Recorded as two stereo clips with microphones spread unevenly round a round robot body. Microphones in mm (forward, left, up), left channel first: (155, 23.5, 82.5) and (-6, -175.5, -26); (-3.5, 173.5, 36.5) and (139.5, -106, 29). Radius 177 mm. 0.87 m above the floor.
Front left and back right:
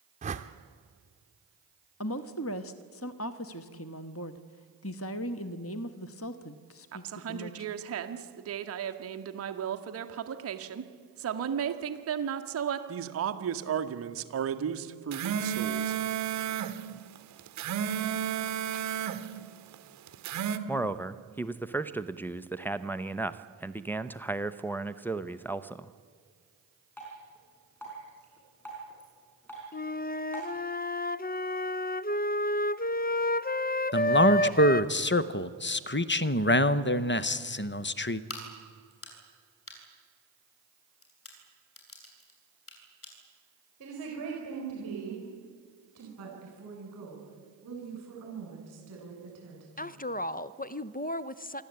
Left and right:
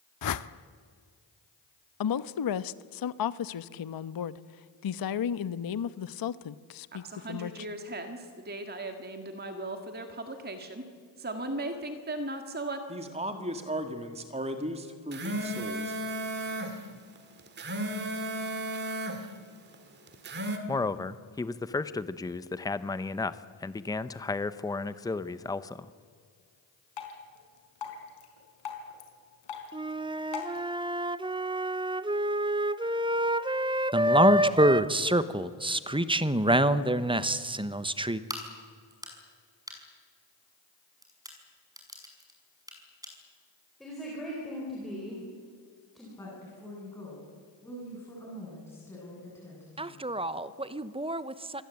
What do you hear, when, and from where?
0.2 s a whoosh: 150° left, 0.6 m
2.0 s a woman speaking: 110° left, 0.9 m
6.9 s a woman speaking: 125° right, 1.7 m
12.9 s a man speaking: 135° right, 1.7 m
15.1 s a phone buzzing: 125° right, 1.7 m
20.7 s a man speaking: 175° right, 0.7 m
27.0 s dripping: 135° left, 4 m
29.7 s a flute: 20° right, 0.7 m
33.9 s a man speaking: 5° right, 1.0 m
38.3 s a crack: 15° left, 6 m
43.8 s a woman speaking: 155° right, 4 m
46.2 s a woman speaking: 160° right, 10 m
49.8 s a woman speaking: 20° right, 0.9 m